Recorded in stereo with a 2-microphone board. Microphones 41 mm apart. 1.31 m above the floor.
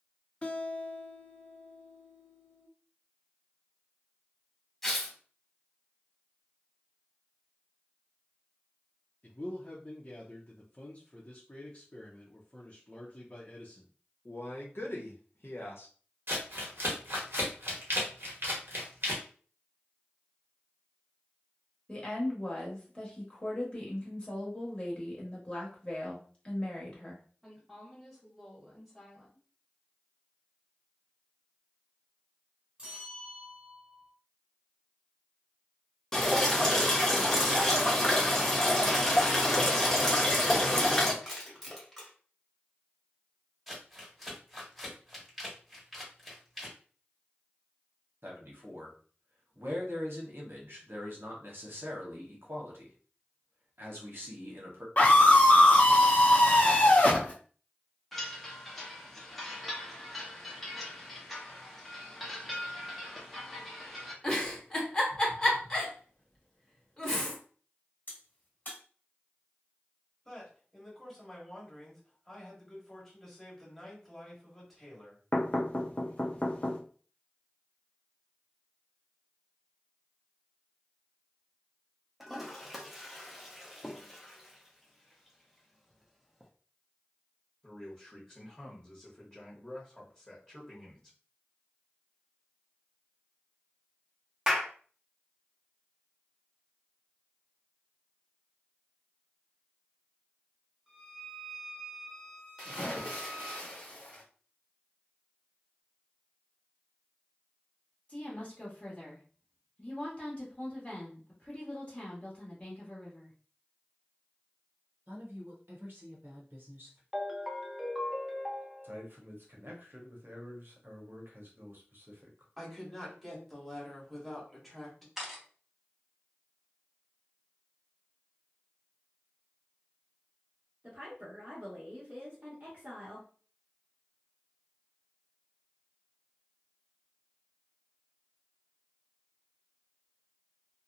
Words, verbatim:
It will have been gathered that the funds for this great experiment were furnished largely by Edison. Why, goody, he asked. The end was that he courted the inconsolable lady in the black veil and married her. An ominous lull and silence. seventy-four. Where there is an image, there is not necessarily equality. As we see in a per- But in the course of my wanderings, I had the good fortune to save the ninth life of a tailor. The reel shrieks and hums as if a giant grasshopper sat chirping in it. Dia must go further, and he walked on to Pont-Aven, a pretty little town built on the bank of a river. None of you will ever see a bad business. Aside from its connection with errors, our work has no specific. I could not get the letter without attracting. The piper, I believe, is an exile.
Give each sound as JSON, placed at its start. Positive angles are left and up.
{"t": 0.4, "sound": "a guitar", "side_deg": 30, "distance_m": 0.5}
{"t": 4.8, "sound": "tearing paper", "side_deg": 0, "distance_m": 1.6}
{"t": 9.2, "sound": "a man speaking", "side_deg": 30, "distance_m": 0.5}
{"t": 14.2, "sound": "a man speaking", "side_deg": 70, "distance_m": 0.7}
{"t": 16.3, "sound": "crumpling", "side_deg": -60, "distance_m": 1.1}
{"t": 21.9, "sound": "a woman speaking", "side_deg": 25, "distance_m": 1.1}
{"t": 27.4, "sound": "a woman speaking", "side_deg": -10, "distance_m": 1.1}
{"t": 32.8, "sound": "a bell", "side_deg": -25, "distance_m": 1.1}
{"t": 36.1, "sound": "dripping", "side_deg": 10, "distance_m": 0.7}
{"t": 41.2, "sound": "crushing", "side_deg": 0, "distance_m": 1.3}
{"t": 43.7, "sound": "crumpling", "side_deg": 0, "distance_m": 1.2}
{"t": 48.2, "sound": "a man speaking", "side_deg": -65, "distance_m": 1.0}
{"t": 55.0, "sound": "a scream", "side_deg": 40, "distance_m": 0.6}
{"t": 58.1, "sound": "a chime", "side_deg": 0, "distance_m": 0.8}
{"t": 64.2, "sound": "a giggle", "side_deg": 15, "distance_m": 1.0}
{"t": 68.1, "sound": "a crack", "side_deg": 50, "distance_m": 1.1}
{"t": 70.2, "sound": "a man speaking", "side_deg": 0, "distance_m": 1.2}
{"t": 75.3, "sound": "knocking", "side_deg": 35, "distance_m": 0.6}
{"t": 82.2, "sound": "a toilet flushing", "side_deg": -5, "distance_m": 0.5}
{"t": 87.6, "sound": "a man speaking", "side_deg": 5, "distance_m": 1.0}
{"t": 94.5, "sound": "a clap", "side_deg": -15, "distance_m": 0.9}
{"t": 100.9, "sound": "a violin", "side_deg": -5, "distance_m": 0.8}
{"t": 102.6, "sound": "a splash", "side_deg": 20, "distance_m": 1.1}
{"t": 108.1, "sound": "a woman speaking", "side_deg": 25, "distance_m": 1.0}
{"t": 115.1, "sound": "a woman speaking", "side_deg": -60, "distance_m": 0.7}
{"t": 117.1, "sound": "a ringtone", "side_deg": -5, "distance_m": 0.5}
{"t": 118.8, "sound": "a man speaking", "side_deg": -60, "distance_m": 0.8}
{"t": 122.6, "sound": "a woman speaking", "side_deg": 5, "distance_m": 1.1}
{"t": 125.2, "sound": "a camera shutter", "side_deg": -10, "distance_m": 0.9}
{"t": 130.8, "sound": "a woman speaking", "side_deg": -40, "distance_m": 1.0}